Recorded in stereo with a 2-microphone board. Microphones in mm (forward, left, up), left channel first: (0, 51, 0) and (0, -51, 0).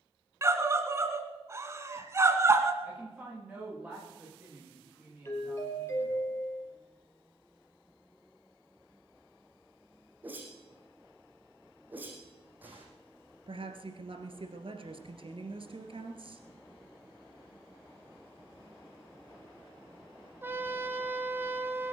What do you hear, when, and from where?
0.4 s a scream: 30° right (ahead or behind), 1.3 m
2.8 s a woman speaking: 10° right (ahead or behind), 10 m
5.2 s a doorbell: 30° left (ahead or behind), 3.5 m
10.2 s a whoosh: 20° right (ahead or behind), 4.5 m
13.5 s a woman speaking: 65° right (ahead or behind), 2 m
20.4 s a trumpet: 20° right (ahead or behind), 1.0 m